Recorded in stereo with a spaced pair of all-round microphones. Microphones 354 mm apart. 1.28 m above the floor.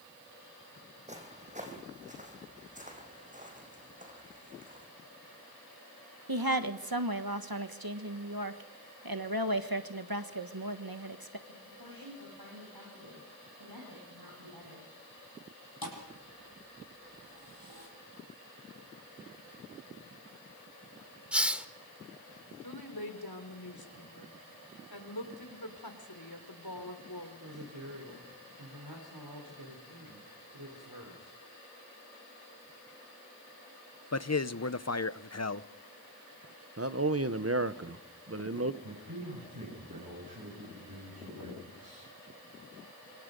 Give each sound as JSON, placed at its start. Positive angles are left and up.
{"t": 1.1, "sound": "footsteps", "side_deg": -20, "distance_m": 4.0}
{"t": 6.3, "sound": "a woman speaking", "side_deg": -80, "distance_m": 1.5}
{"t": 11.5, "sound": "a woman speaking", "side_deg": -75, "distance_m": 9.5}
{"t": 15.8, "sound": "a thud", "side_deg": 75, "distance_m": 5.5}
{"t": 21.3, "sound": "a hiss", "side_deg": -5, "distance_m": 1.0}
{"t": 22.6, "sound": "a woman speaking", "side_deg": 85, "distance_m": 3.5}
{"t": 27.4, "sound": "a woman speaking", "side_deg": -80, "distance_m": 4.0}
{"t": 34.1, "sound": "a man speaking", "side_deg": 45, "distance_m": 0.8}
{"t": 36.8, "sound": "a man speaking", "side_deg": -40, "distance_m": 0.9}
{"t": 38.8, "sound": "a man speaking", "side_deg": -75, "distance_m": 9.5}